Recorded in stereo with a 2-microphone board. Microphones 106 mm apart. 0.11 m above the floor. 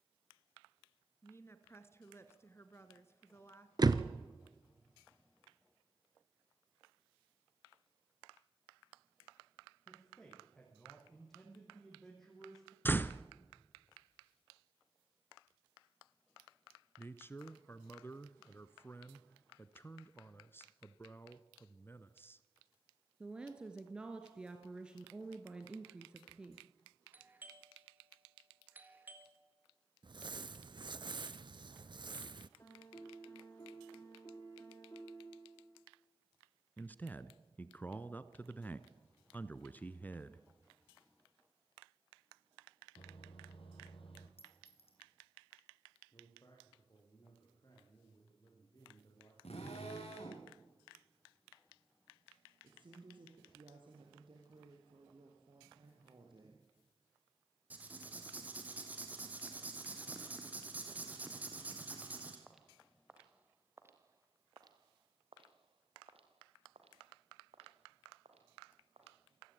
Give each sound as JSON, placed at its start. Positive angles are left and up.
{"t": 1.2, "sound": "a woman speaking", "side_deg": 25, "distance_m": 1.7}
{"t": 3.8, "sound": "a door slam", "side_deg": -40, "distance_m": 1.2}
{"t": 9.9, "sound": "a man speaking", "side_deg": 5, "distance_m": 6.0}
{"t": 12.8, "sound": "a door slam", "side_deg": 20, "distance_m": 0.8}
{"t": 17.0, "sound": "a man speaking", "side_deg": 20, "distance_m": 1.1}
{"t": 23.2, "sound": "a woman speaking", "side_deg": -10, "distance_m": 1.8}
{"t": 27.1, "sound": "a doorbell", "side_deg": -15, "distance_m": 2.0}
{"t": 30.0, "sound": "crumpling", "side_deg": -50, "distance_m": 0.7}
{"t": 32.6, "sound": "a piano", "side_deg": 25, "distance_m": 7.0}
{"t": 36.8, "sound": "a man speaking", "side_deg": 15, "distance_m": 1.1}
{"t": 43.0, "sound": "a microwave", "side_deg": 65, "distance_m": 3.5}
{"t": 44.4, "sound": "a clink", "side_deg": 75, "distance_m": 3.5}
{"t": 46.1, "sound": "a man speaking", "side_deg": 40, "distance_m": 6.5}
{"t": 49.4, "sound": "a drill", "side_deg": 80, "distance_m": 7.0}
{"t": 52.6, "sound": "a woman speaking", "side_deg": -50, "distance_m": 4.0}
{"t": 57.7, "sound": "writing", "side_deg": -15, "distance_m": 3.5}
{"t": 62.5, "sound": "footsteps", "side_deg": 0, "distance_m": 3.5}